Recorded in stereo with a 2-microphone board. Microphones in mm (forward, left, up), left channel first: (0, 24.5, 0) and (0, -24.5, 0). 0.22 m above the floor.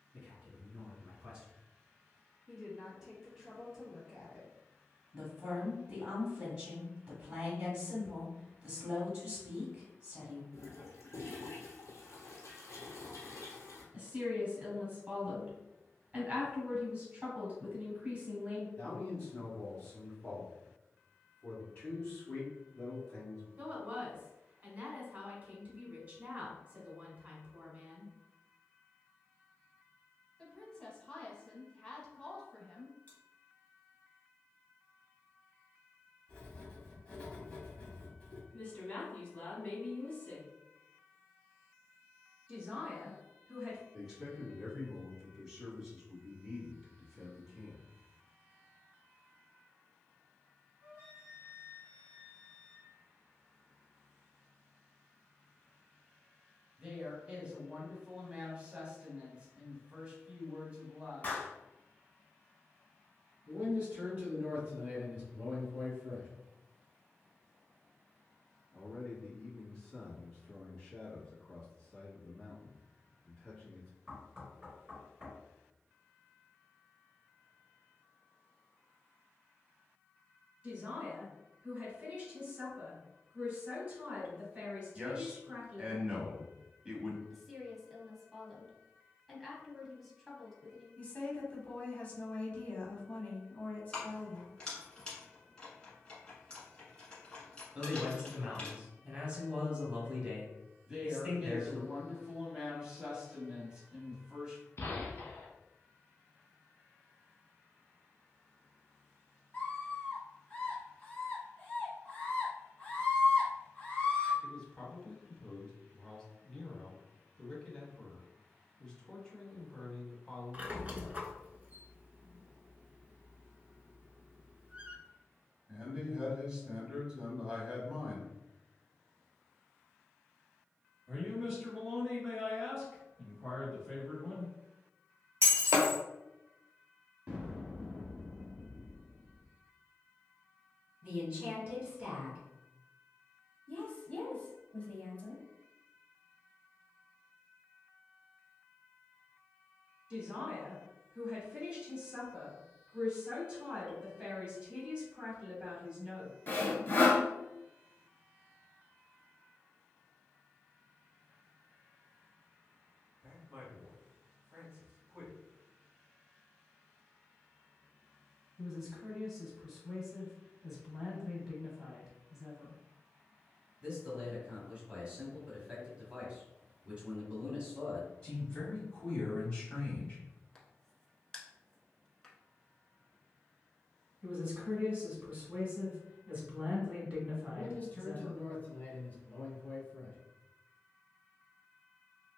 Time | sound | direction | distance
0.1 | a man speaking | 25° right (ahead or behind) | 1.9 m
2.5 | a woman speaking | 10° right (ahead or behind) | 1.2 m
5.1 | a woman speaking | 25° right (ahead or behind) | 1.3 m
10.5 | a toilet flushing | 85° left | 1.1 m
13.9 | a woman speaking | 35° right (ahead or behind) | 1.7 m
18.8 | a man speaking | 30° left (ahead or behind) | 1.5 m
23.6 | a woman speaking | 35° right (ahead or behind) | 1.3 m
30.4 | a woman speaking | 20° left (ahead or behind) | 1.1 m
33.1 | chewing | 35° left (ahead or behind) | 1.8 m
36.3 | writing | 20° left (ahead or behind) | 1.6 m
38.5 | a woman speaking | 35° left (ahead or behind) | 1.7 m
42.5 | a man speaking | 25° right (ahead or behind) | 1.4 m
43.9 | a man speaking | 10° right (ahead or behind) | 1.7 m
50.8 | a flute | 30° right (ahead or behind) | 1.4 m
56.8 | a woman speaking | 20° right (ahead or behind) | 1.0 m
61.2 | a clap | 35° left (ahead or behind) | 1.2 m
63.5 | a man speaking | 25° right (ahead or behind) | 1.4 m
68.7 | a man speaking | 5° left (ahead or behind) | 1.8 m
74.1 | knocking | 10° right (ahead or behind) | 2.0 m
80.6 | a man speaking | 25° right (ahead or behind) | 1.9 m
85.0 | a man speaking | 20° right (ahead or behind) | 1.0 m
87.3 | a woman speaking | centre (ahead or behind) | 1.1 m
91.0 | a woman speaking | 30° left (ahead or behind) | 1.1 m
93.9 | keys jangling | 20° left (ahead or behind) | 1.4 m
97.8 | a man speaking | 25° right (ahead or behind) | 1.1 m
100.9 | a woman speaking | 15° right (ahead or behind) | 1.3 m
104.8 | a gunshot | 60° left (ahead or behind) | 0.9 m
109.5 | a scream | 30° left (ahead or behind) | 1.4 m
114.4 | a man speaking | 15° left (ahead or behind) | 1.1 m
120.5 | a squeak | 30° right (ahead or behind) | 0.5 m
125.7 | a man speaking | 20° right (ahead or behind) | 1.1 m
131.1 | a man speaking | 5° right (ahead or behind) | 1.9 m
135.4 | breaking glass | 85° right | 0.9 m
137.3 | an explosion | 25° right (ahead or behind) | 1.1 m
141.0 | a woman speaking | 30° right (ahead or behind) | 2.0 m
143.7 | a woman speaking | 30° left (ahead or behind) | 1.0 m
150.1 | a man speaking | 20° right (ahead or behind) | 1.5 m
156.5 | sawing | 40° left (ahead or behind) | 0.7 m
163.2 | a man speaking | 35° right (ahead or behind) | 1.4 m
168.6 | a woman speaking | 5° right (ahead or behind) | 1.0 m
173.8 | a man speaking | 25° right (ahead or behind) | 1.3 m
178.2 | a man speaking | 20° left (ahead or behind) | 1.4 m
180.6 | a crack | 15° left (ahead or behind) | 0.6 m
184.2 | a woman speaking | 30° right (ahead or behind) | 1.7 m
187.5 | a man speaking | 35° left (ahead or behind) | 1.1 m